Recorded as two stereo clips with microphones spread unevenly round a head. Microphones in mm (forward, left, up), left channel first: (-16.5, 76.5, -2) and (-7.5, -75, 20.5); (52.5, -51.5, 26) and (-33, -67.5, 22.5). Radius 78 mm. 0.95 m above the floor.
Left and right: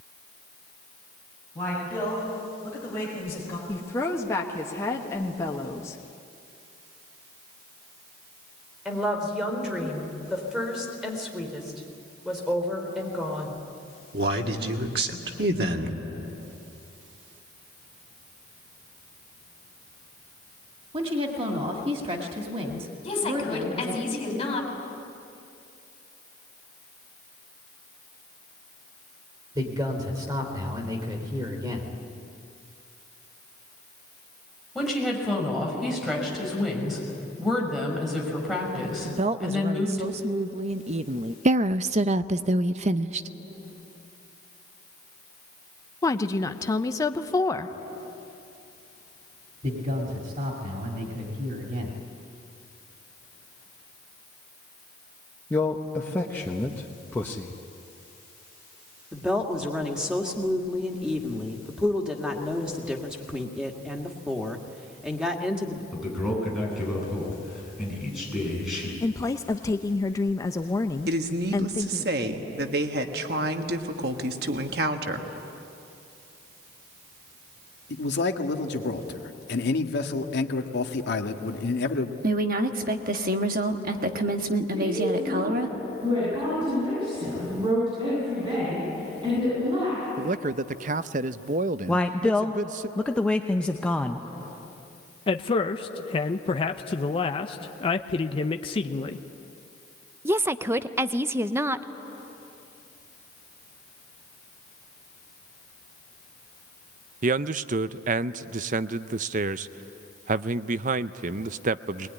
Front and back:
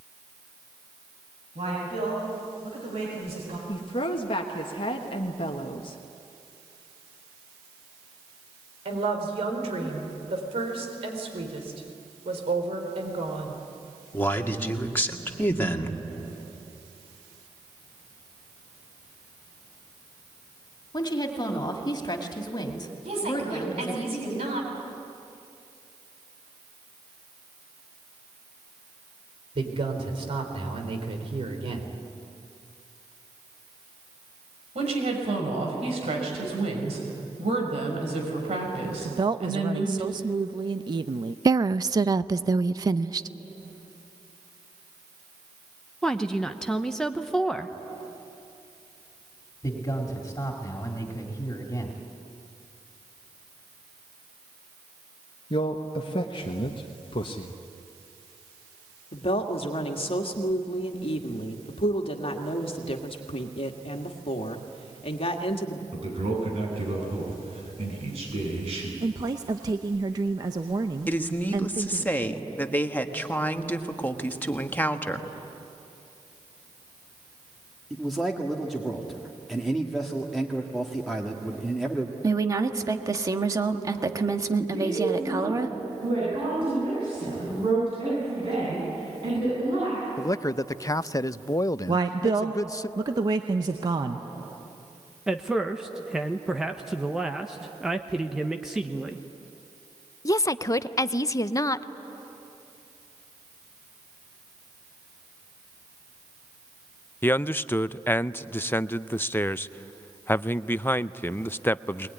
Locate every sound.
1.6 s a man speaking: 175° left, 6.5 m; by 3.6 s 170° left, 4 m
3.7 s a woman speaking: 25° left, 1.4 m
8.8 s a woman speaking: 170° right, 4.5 m
14.1 s a man speaking: 60° right, 1.9 m
20.9 s a woman speaking: 30° right, 2.5 m
23.0 s a woman speaking: 150° left, 6 m
29.6 s a man speaking: 155° right, 4 m
34.8 s a woman speaking: 175° right, 6 m
39.0 s a woman speaking: 135° right, 0.7 m
41.5 s a woman speaking: 130° right, 0.7 m
46.0 s a woman speaking: 90° left, 0.9 m
49.6 s a man speaking: 45° right, 2.5 m
55.5 s a man speaking: 20° left, 1.1 m
59.1 s a woman speaking: straight ahead, 1.9 m
65.9 s a man speaking: 175° right, 8 m
69.0 s a woman speaking: 155° left, 0.7 m
71.1 s a woman speaking: 60° right, 1.6 m
77.9 s a man speaking: 100° left, 1.7 m
82.2 s a woman speaking: 120° right, 1.7 m
84.7 s a woman speaking: 145° right, 9.5 m
90.2 s a man speaking: 40° right, 0.6 m
91.9 s a man speaking: 170° left, 0.8 m
95.3 s a man speaking: 110° left, 0.8 m
100.2 s a woman speaking: 10° right, 0.6 m
107.2 s a man speaking: 55° right, 0.5 m